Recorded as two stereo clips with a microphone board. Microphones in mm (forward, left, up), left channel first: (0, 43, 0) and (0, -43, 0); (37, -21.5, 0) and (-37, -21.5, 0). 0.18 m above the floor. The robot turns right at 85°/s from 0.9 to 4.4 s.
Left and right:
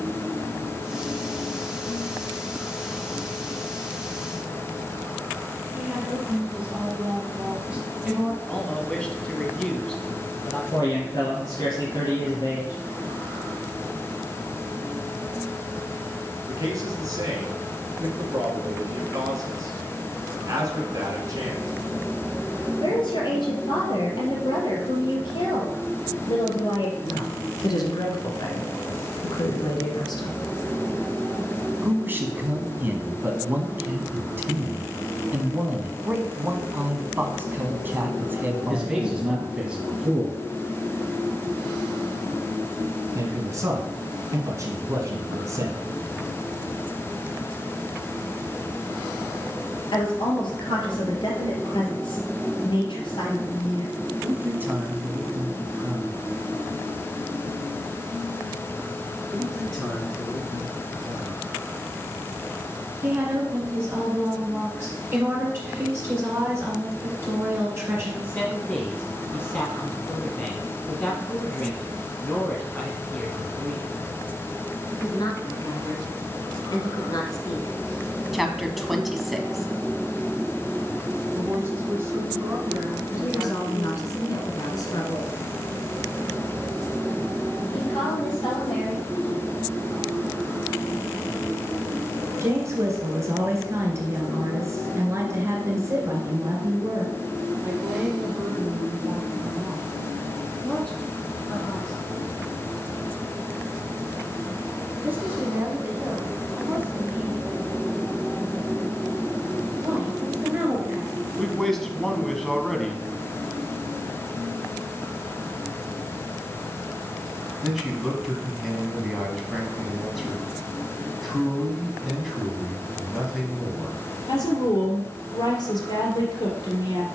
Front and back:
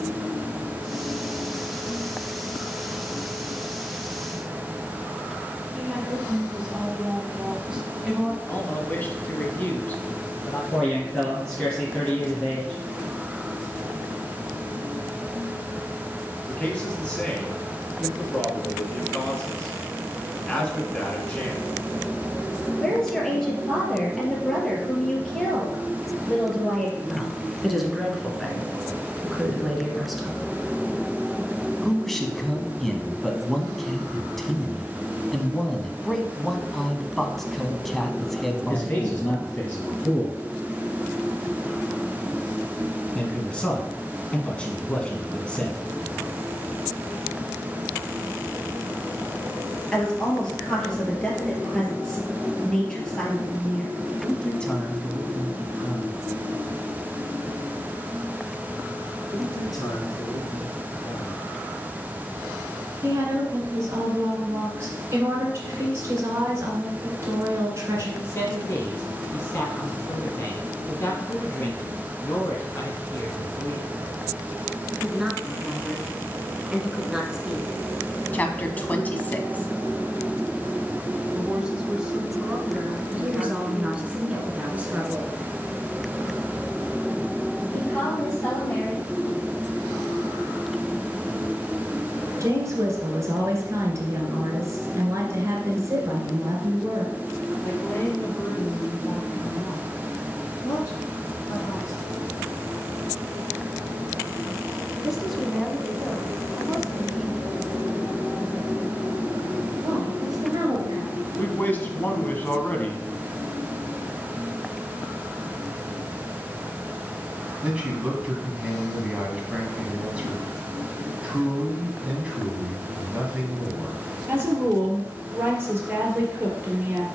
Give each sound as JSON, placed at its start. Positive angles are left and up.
{"t": 5.7, "sound": "a woman speaking", "azimuth_deg": -130, "distance_m": 1.3}
{"t": 8.5, "sound": "a man speaking", "azimuth_deg": 20, "distance_m": 1.3}
{"t": 10.7, "sound": "a man speaking", "azimuth_deg": 80, "distance_m": 2.5}
{"t": 16.5, "sound": "a man speaking", "azimuth_deg": -70, "distance_m": 2.0}
{"t": 22.8, "sound": "a woman speaking", "azimuth_deg": 80, "distance_m": 3.0}
{"t": 27.0, "sound": "a woman speaking", "azimuth_deg": 85, "distance_m": 1.9}
{"t": 31.8, "sound": "a man speaking", "azimuth_deg": -85, "distance_m": 1.1}
{"t": 38.7, "sound": "a man speaking", "azimuth_deg": -25, "distance_m": 1.3}
{"t": 43.1, "sound": "a man speaking", "azimuth_deg": -70, "distance_m": 1.6}
{"t": 49.9, "sound": "a woman speaking", "azimuth_deg": 80, "distance_m": 3.0}
{"t": 54.2, "sound": "a man speaking", "azimuth_deg": -60, "distance_m": 1.2}
{"t": 59.3, "sound": "a man speaking", "azimuth_deg": 10, "distance_m": 2.5}
{"t": 63.0, "sound": "a woman speaking", "azimuth_deg": -140, "distance_m": 2.0}
{"t": 68.2, "sound": "a man speaking", "azimuth_deg": 35, "distance_m": 1.4}
{"t": 74.9, "sound": "a woman speaking", "azimuth_deg": 100, "distance_m": 1.5}
{"t": 78.3, "sound": "a woman speaking", "azimuth_deg": -5, "distance_m": 1.1}
{"t": 81.3, "sound": "a woman speaking", "azimuth_deg": -115, "distance_m": 1.3}
{"t": 83.1, "sound": "a woman speaking", "azimuth_deg": 115, "distance_m": 1.8}
{"t": 87.7, "sound": "a woman speaking", "azimuth_deg": 60, "distance_m": 3.0}
{"t": 92.4, "sound": "a woman speaking", "azimuth_deg": -140, "distance_m": 2.0}
{"t": 97.6, "sound": "a woman speaking", "azimuth_deg": -30, "distance_m": 1.3}
{"t": 100.6, "sound": "a woman speaking", "azimuth_deg": 10, "distance_m": 2.0}
{"t": 105.0, "sound": "a woman speaking", "azimuth_deg": -100, "distance_m": 1.2}
{"t": 109.8, "sound": "a woman speaking", "azimuth_deg": -155, "distance_m": 2.5}
{"t": 111.4, "sound": "a man speaking", "azimuth_deg": 5, "distance_m": 1.1}
{"t": 117.6, "sound": "a man speaking", "azimuth_deg": -175, "distance_m": 1.7}
{"t": 124.3, "sound": "a woman speaking", "azimuth_deg": 115, "distance_m": 3.0}